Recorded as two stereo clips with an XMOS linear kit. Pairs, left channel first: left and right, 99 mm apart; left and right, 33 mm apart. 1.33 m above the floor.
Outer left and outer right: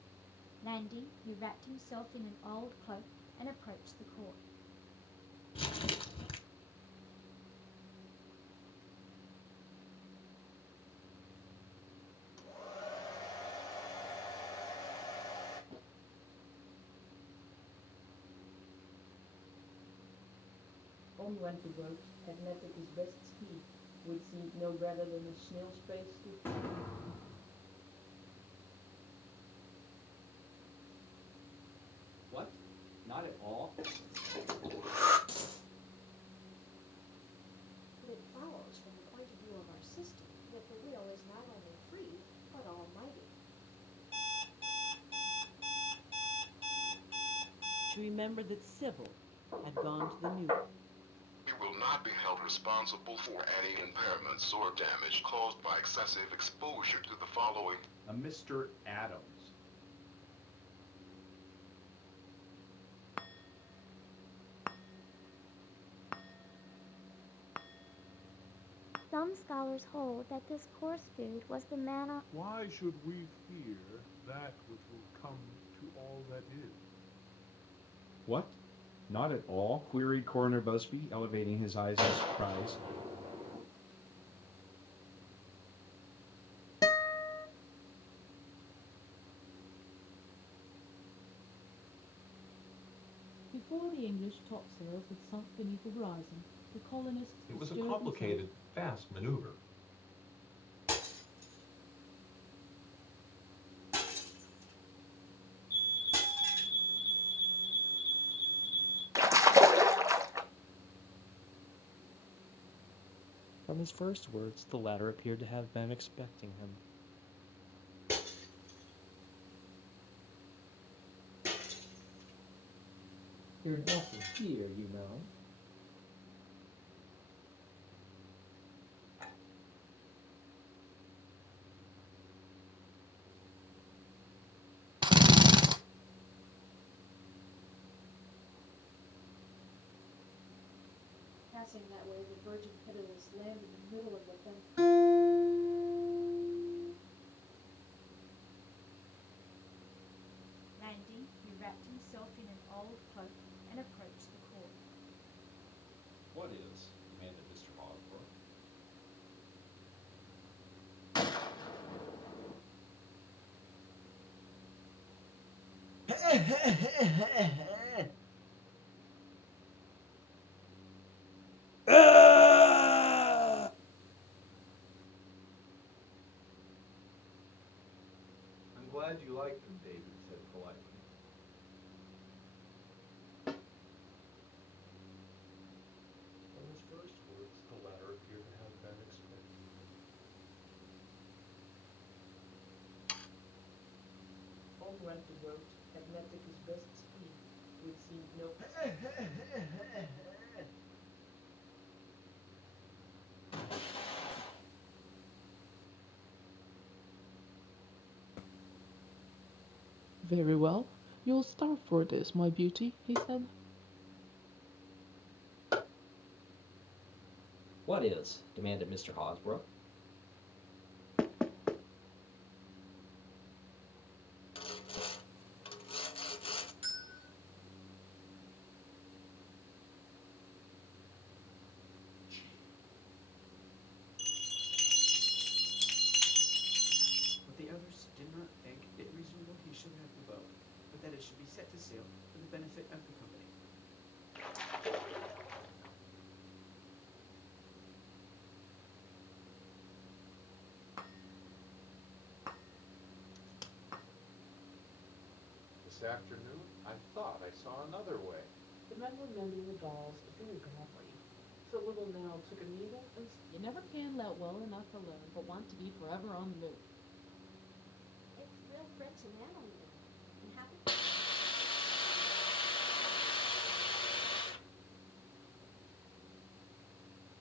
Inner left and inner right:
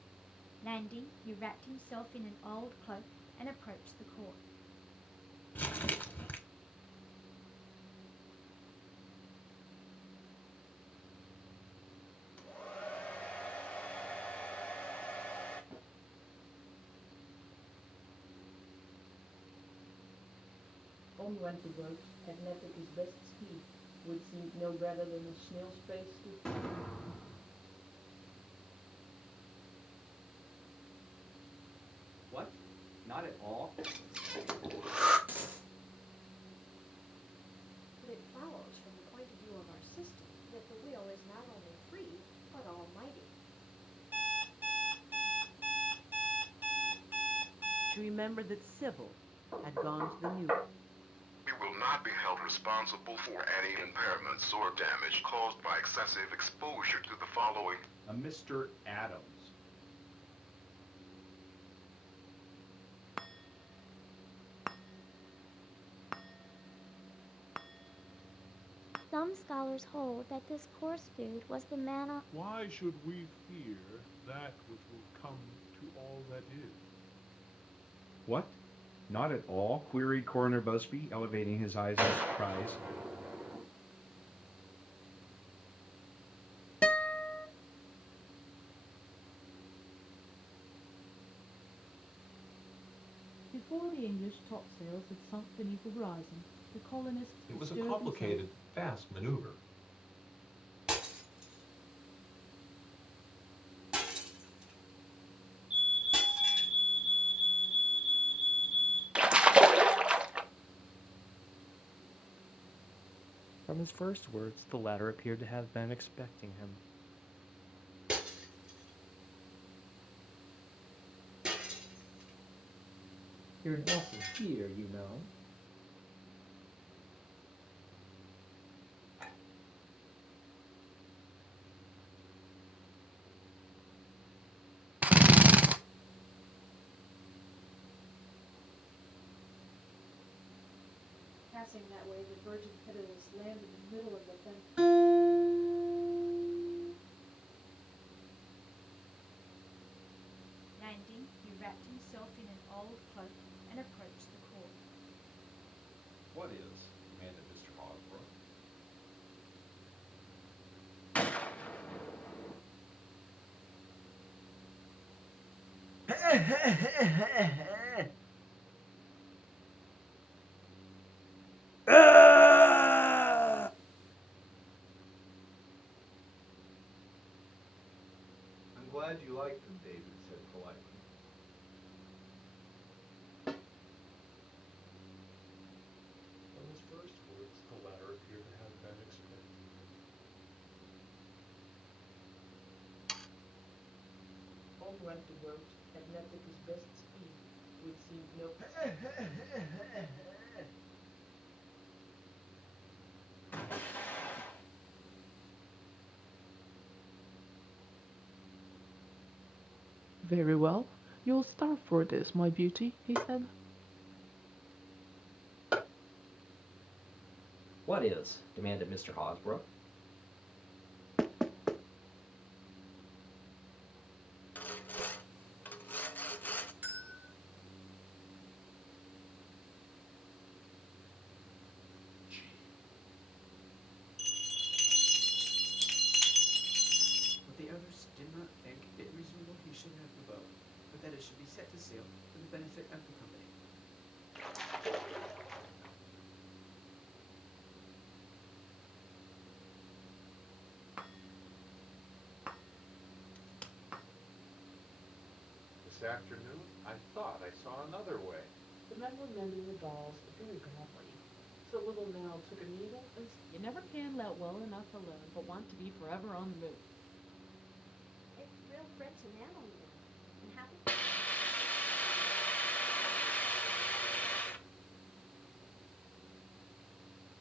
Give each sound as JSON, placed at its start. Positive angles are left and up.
{"t": 0.6, "sound": "a woman speaking", "side_deg": 40, "distance_m": 1.3}
{"t": 5.5, "sound": "crumpling", "side_deg": 65, "distance_m": 2.0}
{"t": 12.4, "sound": "a hair dryer", "side_deg": 40, "distance_m": 3.0}
{"t": 15.7, "sound": "a snare drum", "side_deg": -70, "distance_m": 3.5}
{"t": 21.2, "sound": "a woman speaking", "side_deg": -30, "distance_m": 2.5}
{"t": 26.4, "sound": "an explosion", "side_deg": 20, "distance_m": 3.0}
{"t": 32.3, "sound": "a man speaking", "side_deg": -55, "distance_m": 3.5}
{"t": 33.8, "sound": "breathing", "side_deg": -25, "distance_m": 2.0}
{"t": 35.3, "sound": "a dropped coin", "side_deg": -55, "distance_m": 4.0}
{"t": 38.0, "sound": "a woman speaking", "side_deg": 50, "distance_m": 2.5}
{"t": 44.1, "sound": "an alarm clock", "side_deg": -60, "distance_m": 4.0}
{"t": 47.9, "sound": "a woman speaking", "side_deg": -90, "distance_m": 0.8}
{"t": 49.5, "sound": "knocking", "side_deg": -45, "distance_m": 4.5}
{"t": 51.5, "sound": "a man speaking", "side_deg": -70, "distance_m": 1.1}
{"t": 58.1, "sound": "a man speaking", "side_deg": 0, "distance_m": 2.5}
{"t": 63.2, "sound": "a chime", "side_deg": 10, "distance_m": 0.5}
{"t": 69.1, "sound": "a woman speaking", "side_deg": 20, "distance_m": 0.5}
{"t": 72.3, "sound": "a man speaking", "side_deg": 30, "distance_m": 1.2}
{"t": 78.3, "sound": "a man speaking", "side_deg": 55, "distance_m": 0.9}
{"t": 82.0, "sound": "a gunshot", "side_deg": -60, "distance_m": 3.5}
{"t": 86.8, "sound": "a guitar", "side_deg": 40, "distance_m": 0.6}
{"t": 93.5, "sound": "a woman speaking", "side_deg": 70, "distance_m": 0.9}
{"t": 97.5, "sound": "a man speaking", "side_deg": 10, "distance_m": 3.5}
{"t": 100.9, "sound": "breaking glass", "side_deg": -25, "distance_m": 5.5}
{"t": 105.7, "sound": "a fire alarm", "side_deg": -30, "distance_m": 5.5}
{"t": 109.2, "sound": "a splash", "side_deg": -30, "distance_m": 0.9}
{"t": 113.7, "sound": "a man speaking", "side_deg": 70, "distance_m": 0.5}
{"t": 118.1, "sound": "breaking glass", "side_deg": -25, "distance_m": 5.5}
{"t": 123.6, "sound": "a man speaking", "side_deg": -75, "distance_m": 1.6}
{"t": 129.2, "sound": "a clink", "side_deg": -25, "distance_m": 5.5}
{"t": 135.0, "sound": "a drill", "side_deg": -50, "distance_m": 0.8}
{"t": 141.5, "sound": "a woman speaking", "side_deg": -40, "distance_m": 4.0}
{"t": 144.8, "sound": "a guitar", "side_deg": -30, "distance_m": 5.5}
{"t": 150.8, "sound": "a woman speaking", "side_deg": 25, "distance_m": 2.5}
{"t": 156.3, "sound": "a man speaking", "side_deg": -75, "distance_m": 3.0}
{"t": 161.2, "sound": "a gunshot", "side_deg": 45, "distance_m": 1.1}
{"t": 166.1, "sound": "laughter", "side_deg": -70, "distance_m": 1.3}
{"t": 171.9, "sound": "a shout", "side_deg": 80, "distance_m": 0.8}
{"t": 178.8, "sound": "a man speaking", "side_deg": -20, "distance_m": 5.0}
{"t": 183.5, "sound": "a snare drum", "side_deg": 0, "distance_m": 1.6}
{"t": 186.6, "sound": "a man speaking", "side_deg": -20, "distance_m": 5.5}
{"t": 193.1, "sound": "sawing", "side_deg": 15, "distance_m": 0.6}
{"t": 194.8, "sound": "a woman speaking", "side_deg": -25, "distance_m": 5.5}
{"t": 198.6, "sound": "laughter", "side_deg": 10, "distance_m": 2.0}
{"t": 203.5, "sound": "an explosion", "side_deg": 65, "distance_m": 2.0}
{"t": 210.2, "sound": "a woman speaking", "side_deg": -60, "distance_m": 0.6}
{"t": 213.2, "sound": "chopping", "side_deg": -35, "distance_m": 4.5}
{"t": 217.9, "sound": "a man speaking", "side_deg": 70, "distance_m": 2.0}
{"t": 221.2, "sound": "knocking", "side_deg": 10, "distance_m": 0.7}
{"t": 224.6, "sound": "sawing", "side_deg": 65, "distance_m": 0.7}
{"t": 226.8, "sound": "a bell", "side_deg": -60, "distance_m": 4.0}
{"t": 232.3, "sound": "whispering", "side_deg": -35, "distance_m": 4.0}
{"t": 234.2, "sound": "a bell", "side_deg": 5, "distance_m": 1.2}
{"t": 237.5, "sound": "a man speaking", "side_deg": 5, "distance_m": 3.5}
{"t": 244.3, "sound": "a splash", "side_deg": 10, "distance_m": 1.2}
{"t": 251.0, "sound": "a chime", "side_deg": -35, "distance_m": 3.0}
{"t": 253.3, "sound": "a crack", "side_deg": 40, "distance_m": 1.9}
{"t": 255.8, "sound": "a man speaking", "side_deg": -40, "distance_m": 4.0}
{"t": 258.9, "sound": "a woman speaking", "side_deg": -15, "distance_m": 4.5}
{"t": 263.5, "sound": "a woman speaking", "side_deg": 50, "distance_m": 1.5}
{"t": 268.4, "sound": "a woman speaking", "side_deg": -40, "distance_m": 4.0}
{"t": 270.9, "sound": "a hiss", "side_deg": 55, "distance_m": 1.7}